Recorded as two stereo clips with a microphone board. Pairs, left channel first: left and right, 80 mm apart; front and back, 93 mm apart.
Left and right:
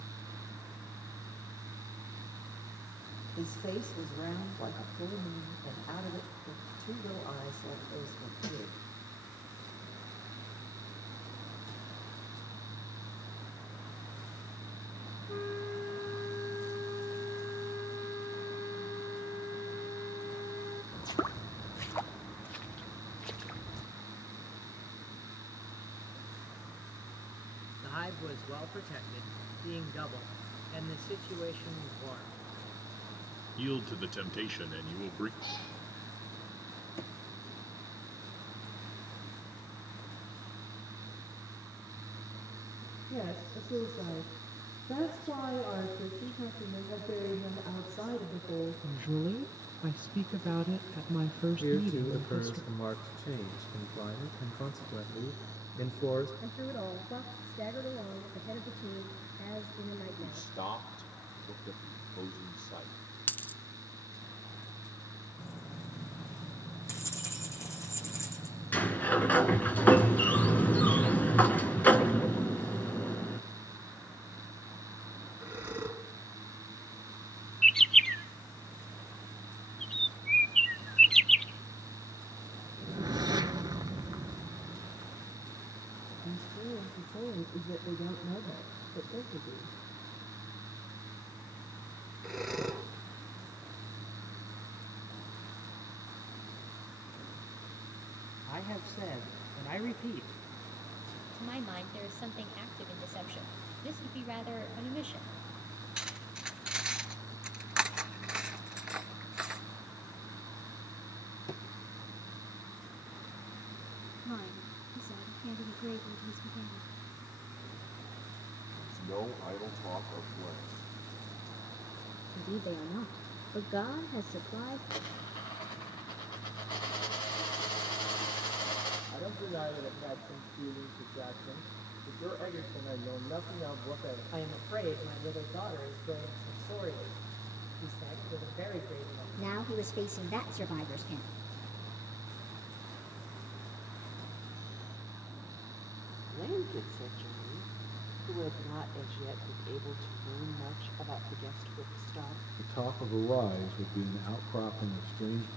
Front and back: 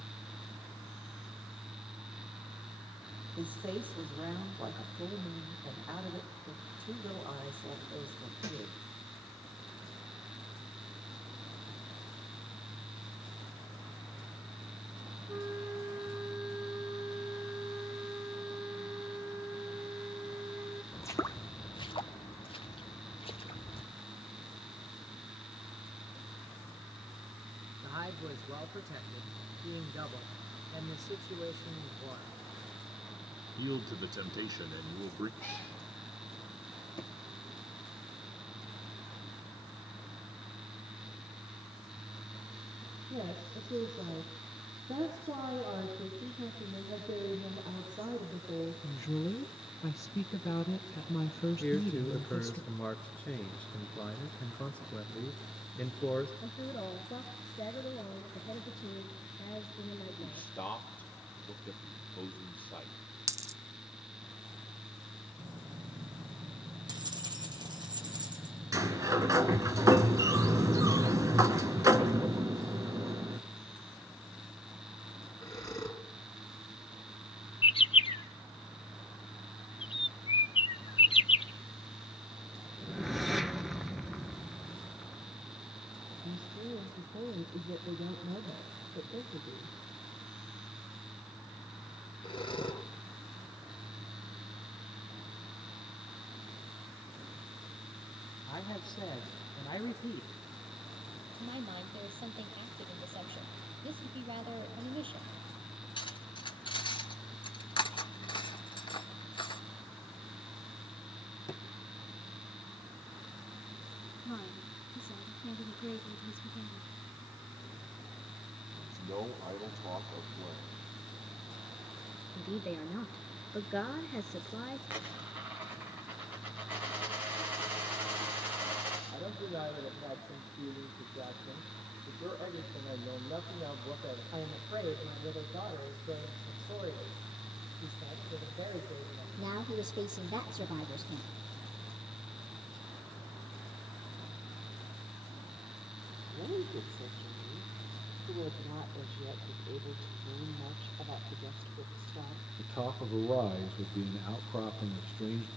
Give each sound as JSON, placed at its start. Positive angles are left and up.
{"t": 3.4, "sound": "a woman speaking", "azimuth_deg": 110, "distance_m": 7.0}
{"t": 8.4, "sound": "a thud", "azimuth_deg": 120, "distance_m": 7.5}
{"t": 15.3, "sound": "a flute", "azimuth_deg": 120, "distance_m": 3.0}
{"t": 20.9, "sound": "footsteps", "azimuth_deg": 65, "distance_m": 0.8}
{"t": 27.8, "sound": "a man speaking", "azimuth_deg": 160, "distance_m": 1.3}
{"t": 33.6, "sound": "a man speaking", "azimuth_deg": -175, "distance_m": 1.5}
{"t": 35.4, "sound": "a cat meowing", "azimuth_deg": 75, "distance_m": 9.5}
{"t": 37.0, "sound": "a drawer", "azimuth_deg": 35, "distance_m": 2.5}
{"t": 43.1, "sound": "a woman speaking", "azimuth_deg": 140, "distance_m": 9.0}
{"t": 48.8, "sound": "a woman speaking", "azimuth_deg": -30, "distance_m": 1.6}
{"t": 51.6, "sound": "a man speaking", "azimuth_deg": 75, "distance_m": 2.5}
{"t": 56.4, "sound": "a woman speaking", "azimuth_deg": 35, "distance_m": 1.9}
{"t": 60.2, "sound": "a man speaking", "azimuth_deg": 75, "distance_m": 3.0}
{"t": 63.3, "sound": "a dropped coin", "azimuth_deg": 145, "distance_m": 0.6}
{"t": 65.4, "sound": "keys jangling", "azimuth_deg": 140, "distance_m": 5.0}
{"t": 68.7, "sound": "a sliding door", "azimuth_deg": 145, "distance_m": 1.4}
{"t": 75.4, "sound": "breathing", "azimuth_deg": -35, "distance_m": 2.5}
{"t": 77.6, "sound": "a bird", "azimuth_deg": 10, "distance_m": 0.7}
{"t": 82.8, "sound": "a whoosh", "azimuth_deg": -90, "distance_m": 0.9}
{"t": 86.2, "sound": "a woman speaking", "azimuth_deg": 145, "distance_m": 5.0}
{"t": 92.2, "sound": "breathing", "azimuth_deg": 0, "distance_m": 1.4}
{"t": 98.5, "sound": "a man speaking", "azimuth_deg": 35, "distance_m": 3.0}
{"t": 101.3, "sound": "a woman speaking", "azimuth_deg": -170, "distance_m": 3.5}
{"t": 106.0, "sound": "cutlery clinking", "azimuth_deg": -10, "distance_m": 1.3}
{"t": 111.5, "sound": "a drawer", "azimuth_deg": 60, "distance_m": 2.5}
{"t": 114.2, "sound": "a woman speaking", "azimuth_deg": 50, "distance_m": 1.9}
{"t": 118.7, "sound": "a man speaking", "azimuth_deg": 135, "distance_m": 4.5}
{"t": 122.3, "sound": "a woman speaking", "azimuth_deg": 85, "distance_m": 2.0}
{"t": 124.9, "sound": "a dropped coin", "azimuth_deg": 110, "distance_m": 7.0}
{"t": 129.1, "sound": "a woman speaking", "azimuth_deg": 130, "distance_m": 4.0}
{"t": 134.3, "sound": "a woman speaking", "azimuth_deg": 140, "distance_m": 8.0}
{"t": 139.4, "sound": "a woman speaking", "azimuth_deg": 150, "distance_m": 3.0}
{"t": 146.3, "sound": "a woman speaking", "azimuth_deg": 180, "distance_m": 4.0}
{"t": 152.6, "sound": "a man speaking", "azimuth_deg": 100, "distance_m": 4.0}